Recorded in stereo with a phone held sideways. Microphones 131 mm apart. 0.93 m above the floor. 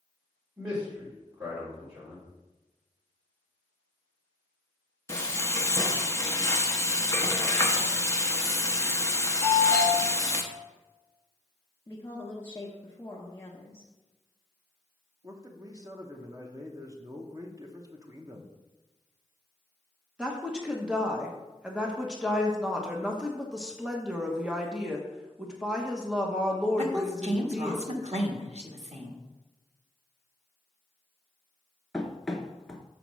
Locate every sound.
0.6 s a man speaking: 30° right (ahead or behind), 3 m
5.1 s frying: 20° left (ahead or behind), 0.8 m
9.4 s a doorbell: 50° right (ahead or behind), 2.5 m
11.9 s a woman speaking: 20° left (ahead or behind), 0.9 m
15.2 s a man speaking: 25° right (ahead or behind), 0.8 m
20.2 s a woman speaking: 5° right (ahead or behind), 0.9 m
26.8 s a woman speaking: 55° right (ahead or behind), 1.4 m
31.9 s running footsteps: 5° left (ahead or behind), 0.9 m